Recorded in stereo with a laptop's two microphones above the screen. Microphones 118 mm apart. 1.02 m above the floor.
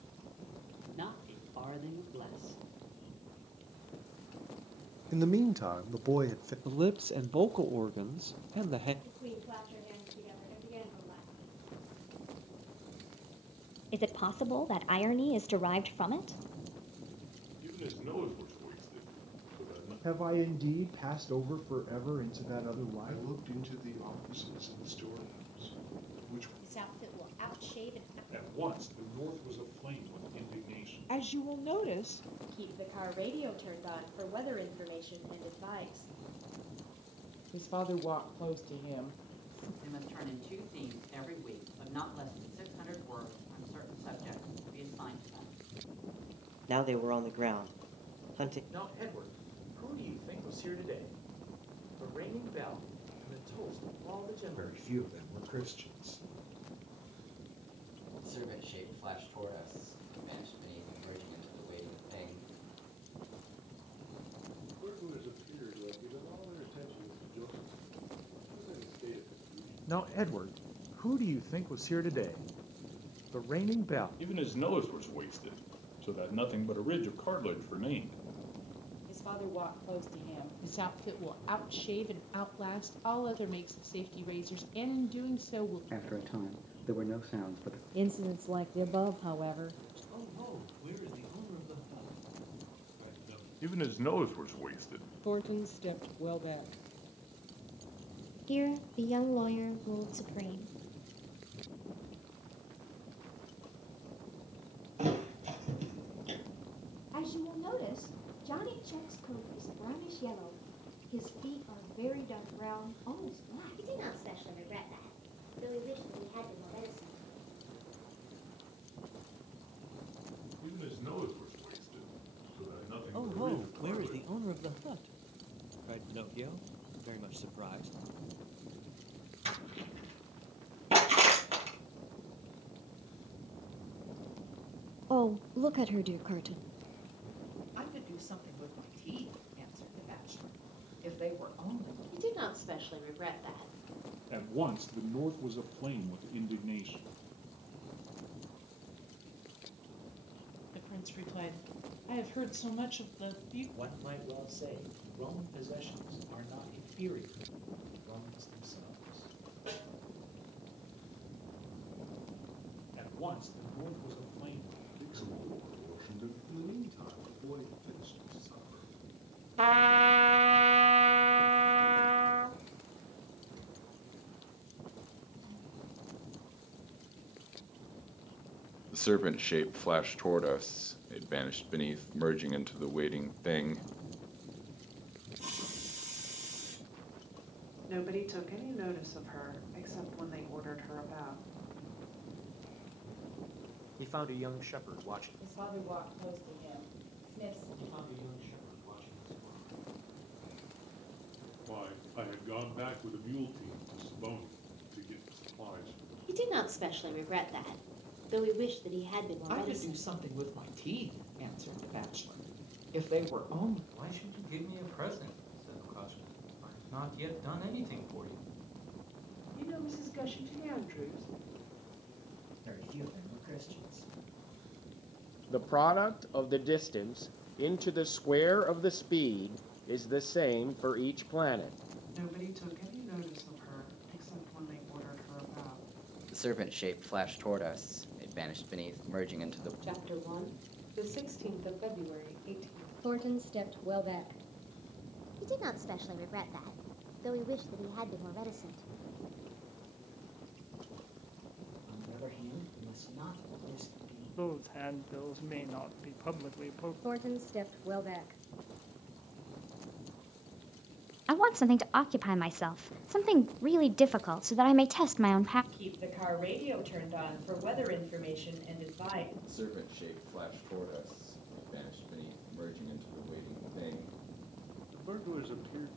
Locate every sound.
0.9 s a man speaking: 70° right (ahead or behind), 2.5 m
5.1 s a man speaking: 30° right (ahead or behind), 0.6 m
6.7 s a man speaking: 50° right (ahead or behind), 0.5 m
9.0 s a woman speaking: 50° right (ahead or behind), 5.5 m
13.9 s a woman speaking: 60° left (ahead or behind), 0.8 m
17.6 s a man speaking: 70° right (ahead or behind), 3.5 m
20.0 s a man speaking: 35° right (ahead or behind), 0.8 m
23.1 s a man speaking: 80° right, 6 m
26.6 s a woman speaking: 70° left (ahead or behind), 2 m
28.3 s a man speaking: 60° right (ahead or behind), 4 m
31.1 s a woman speaking: 60° left (ahead or behind), 0.8 m
32.5 s a woman speaking: 35° right (ahead or behind), 1.7 m
37.5 s a woman speaking: 45° left (ahead or behind), 1.0 m
39.8 s a woman speaking: 5° left (ahead or behind), 3.5 m
46.7 s a man speaking: 70° right (ahead or behind), 0.9 m
48.7 s a man speaking: 35° right (ahead or behind), 4 m
54.5 s a man speaking: 60° right (ahead or behind), 3 m
58.2 s a man speaking: 45° right (ahead or behind), 8 m
64.7 s a man speaking: 40° right (ahead or behind), 3 m
69.9 s a man speaking: 25° left (ahead or behind), 0.6 m
74.2 s a man speaking: 60° left (ahead or behind), 1.5 m
79.1 s a woman speaking: 65° left (ahead or behind), 1.8 m
80.6 s a woman speaking: 45° left (ahead or behind), 1.0 m
85.9 s a man speaking: 5° right (ahead or behind), 1.7 m
87.9 s a woman speaking: 45° right (ahead or behind), 0.5 m
90.1 s a man speaking: 60° right (ahead or behind), 3.5 m
93.6 s a man speaking: 15° left (ahead or behind), 1.4 m
95.2 s a woman speaking: 55° left (ahead or behind), 0.8 m
98.5 s a woman speaking: 75° left (ahead or behind), 1.3 m
105.0 s a thud: 70° right (ahead or behind), 2.5 m
107.1 s a woman speaking: 35° left (ahead or behind), 1.5 m
113.8 s a woman speaking: 80° right, 3.5 m
120.6 s a man speaking: 40° right (ahead or behind), 6 m
123.1 s a man speaking: 60° right (ahead or behind), 0.7 m
129.4 s crushing: 55° right (ahead or behind), 6 m
135.1 s a woman speaking: 50° right (ahead or behind), 0.5 m
137.8 s a woman speaking: 80° right, 5 m
142.1 s a woman speaking: 40° right (ahead or behind), 3.5 m
144.3 s a man speaking: 50° right (ahead or behind), 1.0 m
150.8 s a woman speaking: 70° left (ahead or behind), 1.9 m
153.7 s a man speaking: 85° right, 3.5 m
159.7 s a snare drum: 65° right (ahead or behind), 7.5 m
162.9 s a man speaking: 50° left (ahead or behind), 2.5 m
165.0 s a man speaking: 45° right (ahead or behind), 2.5 m
166.5 s a man speaking: 45° right (ahead or behind), 7.5 m
169.6 s a trumpet: 55° right (ahead or behind), 0.7 m
173.5 s a squeak: 35° right (ahead or behind), 1.1 m
178.9 s a man speaking: 10° left (ahead or behind), 1.1 m
185.4 s a hiss: 70° right (ahead or behind), 7.5 m
187.9 s a woman speaking: 15° right (ahead or behind), 2.5 m
194.0 s a man speaking: 25° right (ahead or behind), 0.9 m
195.4 s a woman speaking: 80° right, 4 m
197.8 s a man speaking: 65° right (ahead or behind), 3.5 m
201.7 s a man speaking: 45° right (ahead or behind), 2.5 m
206.3 s a woman speaking: 60° right (ahead or behind), 2.5 m
209.5 s a woman speaking: 60° right (ahead or behind), 2.5 m
213.9 s a man speaking: 25° right (ahead or behind), 4 m
219.6 s a woman speaking: 10° left (ahead or behind), 3.5 m
222.6 s a man speaking: 50° right (ahead or behind), 5.5 m
225.5 s a man speaking: 35° left (ahead or behind), 0.6 m
232.1 s a woman speaking: 5° left (ahead or behind), 3.5 m
236.3 s a man speaking: 5° right (ahead or behind), 0.7 m
239.8 s a woman speaking: 60° right (ahead or behind), 4 m
243.0 s a woman speaking: 45° right (ahead or behind), 1.7 m
245.4 s a woman speaking: 30° right (ahead or behind), 0.5 m
251.9 s a man speaking: 50° right (ahead or behind), 5 m
254.4 s a woman speaking: 10° left (ahead or behind), 0.9 m
257.0 s a woman speaking: 20° right (ahead or behind), 1.0 m
261.3 s a woman speaking: 5° right (ahead or behind), 0.6 m
265.7 s a woman speaking: 70° right (ahead or behind), 5 m
269.4 s a man speaking: 35° right (ahead or behind), 1.6 m
274.9 s a man speaking: 45° right (ahead or behind), 1.5 m